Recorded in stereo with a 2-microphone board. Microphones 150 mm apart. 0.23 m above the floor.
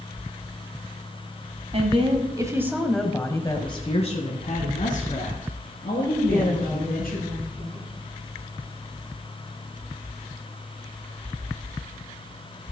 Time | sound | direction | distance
1.7 | a woman speaking | 40° right (ahead or behind) | 1.4 m
6.3 | a woman speaking | 45° right (ahead or behind) | 6.5 m